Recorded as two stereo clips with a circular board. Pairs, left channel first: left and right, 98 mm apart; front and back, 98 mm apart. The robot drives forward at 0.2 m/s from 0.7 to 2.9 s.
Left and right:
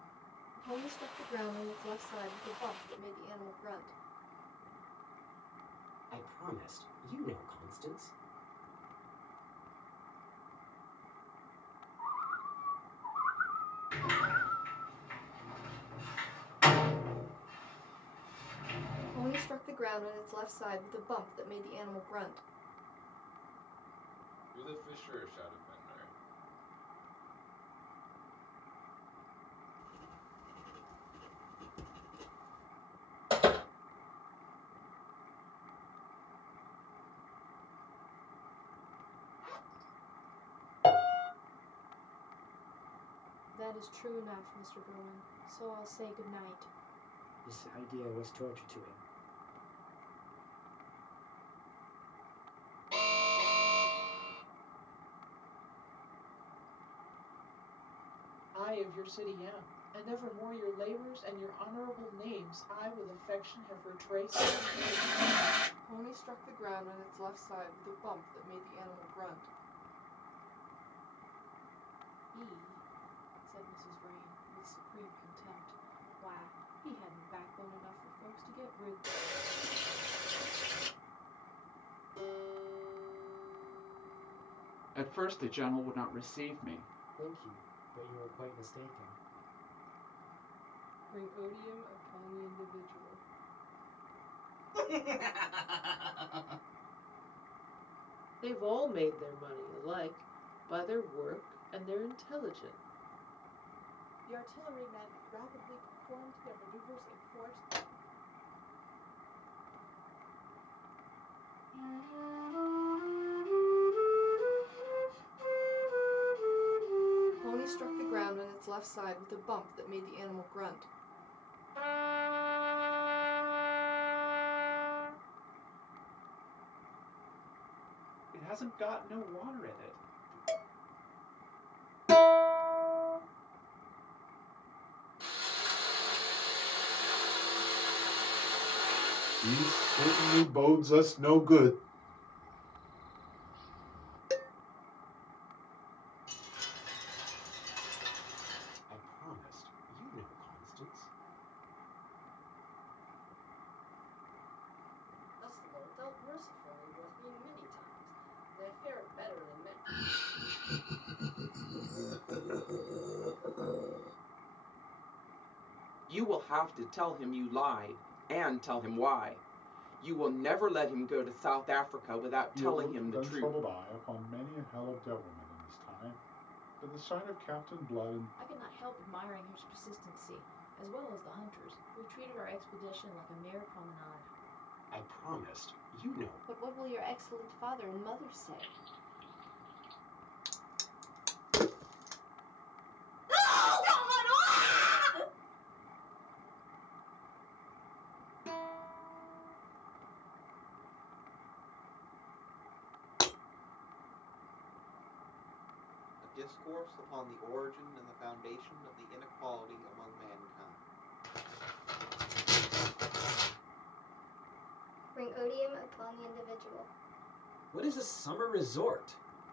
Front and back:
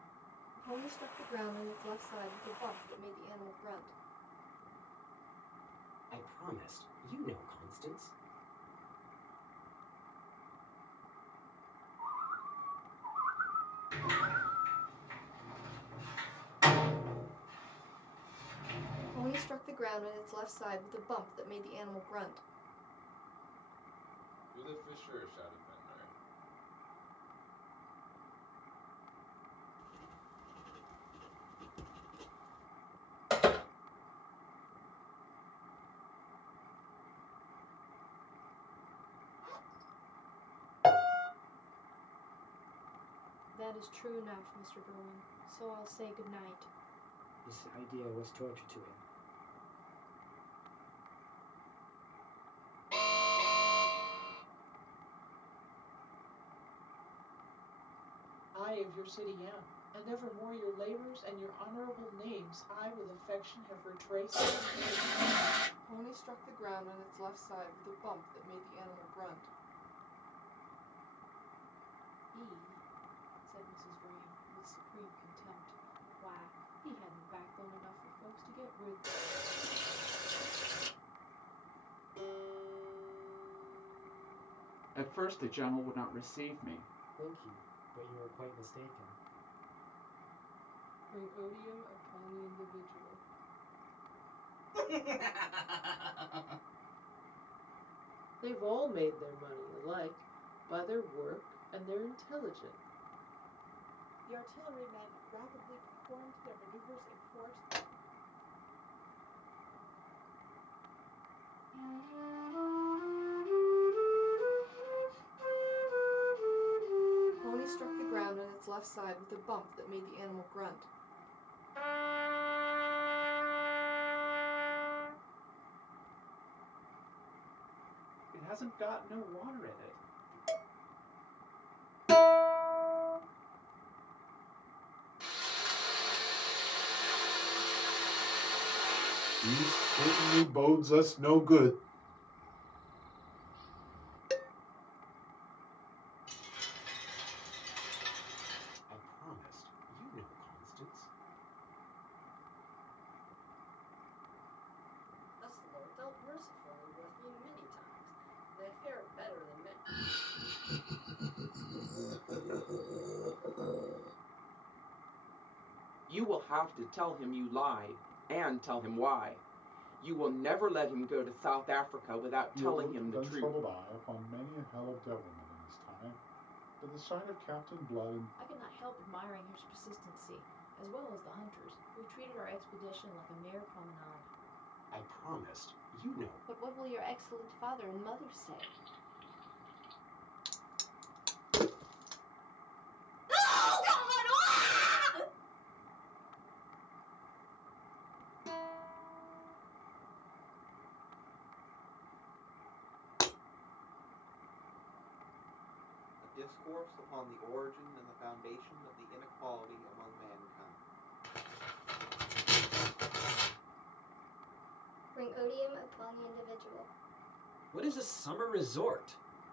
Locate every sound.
0.6 s a woman speaking: 100° left, 0.9 m; by 4.0 s 135° left, 1.0 m
6.1 s a woman speaking: 135° right, 1.7 m
12.0 s a bird: 150° left, 1.4 m
13.9 s a sliding door: 160° left, 1.5 m
19.1 s a woman speaking: 100° right, 0.9 m
24.5 s a man speaking: 170° left, 1.7 m
29.8 s writing: 95° right, 0.9 m
33.3 s a door slam: 95° right, 1.3 m
39.4 s a zipper: 170° left, 0.9 m
40.8 s a piano: 80° left, 0.7 m
43.5 s a woman speaking: 110° right, 0.9 m
47.5 s a man speaking: 155° left, 0.9 m
52.9 s an alarm: 75° right, 1.2 m
58.5 s a woman speaking: 140° right, 1.8 m
64.3 s a toilet flushing: 155° right, 1.8 m
65.8 s a woman speaking: 135° right, 1.4 m
72.3 s a woman speaking: 145° right, 1.4 m
79.0 s a running tap: 130° right, 1.6 m
82.2 s a guitar: 115° right, 1.8 m
85.0 s a woman speaking: 20° left, 0.9 m
87.2 s a man speaking: 125° left, 1.0 m
91.1 s a woman speaking: 70° right, 1.0 m
94.7 s laughter: 130° right, 1.9 m
98.4 s a woman speaking: 175° right, 0.9 m
104.3 s a woman speaking: 155° left, 1.3 m
107.7 s tapping: 100° right, 1.6 m
111.7 s a flute: 135° right, 1.6 m
117.3 s a woman speaking: 140° right, 1.3 m
121.8 s a trumpet: 85° right, 1.0 m
128.3 s a man speaking: 175° right, 0.8 m
130.5 s dishes clattering: 135° right, 1.9 m
132.1 s a guitar: 80° right, 1.4 m
135.2 s sawing: 100° right, 1.1 m
139.4 s a man speaking: 135° right, 1.6 m
141.8 s a bird: 135° right, 0.7 m
144.3 s dishes clattering: 85° right, 0.6 m
146.3 s a chime: 65° left, 1.0 m
148.9 s a woman speaking: 125° right, 1.9 m
155.4 s a man speaking: 115° right, 1.8 m
159.8 s laughter: 145° right, 1.5 m
166.1 s a woman speaking: 165° right, 0.7 m
172.5 s a man speaking: 165° left, 1.2 m
178.4 s a woman speaking: 50° left, 1.3 m
184.9 s a woman speaking: 165° left, 1.6 m
186.5 s a woman speaking: 120° right, 0.9 m
188.6 s keys jangling: 95° right, 1.0 m
190.4 s a crack: 150° right, 0.6 m
193.3 s a scream: 85° right, 1.3 m
198.5 s a guitar: 150° right, 0.6 m
203.2 s breaking glass: 50° left, 0.6 m
206.2 s a man speaking: 165° right, 1.0 m
211.2 s tearing paper: 60° left, 0.6 m
215.2 s a woman speaking: 160° left, 1.6 m
217.7 s a man speaking: 100° left, 1.1 m